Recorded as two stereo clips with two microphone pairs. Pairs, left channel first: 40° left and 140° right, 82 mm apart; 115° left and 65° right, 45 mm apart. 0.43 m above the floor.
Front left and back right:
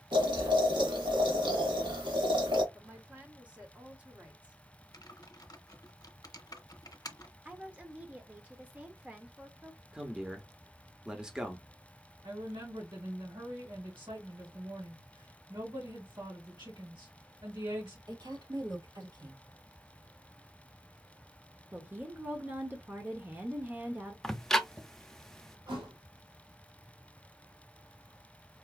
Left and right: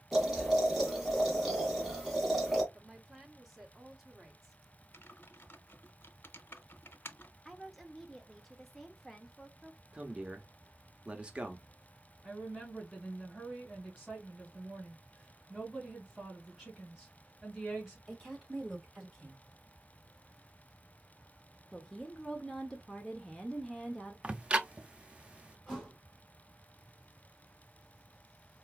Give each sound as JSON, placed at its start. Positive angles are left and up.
{"t": 0.1, "sound": "boiling", "azimuth_deg": -155, "distance_m": 1.8}
{"t": 2.7, "sound": "a woman speaking", "azimuth_deg": -145, "distance_m": 1.2}
{"t": 4.9, "sound": "typing on a keyboard", "azimuth_deg": 80, "distance_m": 0.7}
{"t": 7.5, "sound": "a woman speaking", "azimuth_deg": -170, "distance_m": 0.7}
{"t": 9.9, "sound": "a man speaking", "azimuth_deg": -80, "distance_m": 0.8}
{"t": 12.2, "sound": "a woman speaking", "azimuth_deg": -145, "distance_m": 2.0}
{"t": 18.1, "sound": "a woman speaking", "azimuth_deg": -160, "distance_m": 3.0}
{"t": 21.7, "sound": "a woman speaking", "azimuth_deg": 180, "distance_m": 0.9}
{"t": 24.2, "sound": "ticking", "azimuth_deg": -40, "distance_m": 0.6}
{"t": 25.7, "sound": "a thud", "azimuth_deg": -155, "distance_m": 2.0}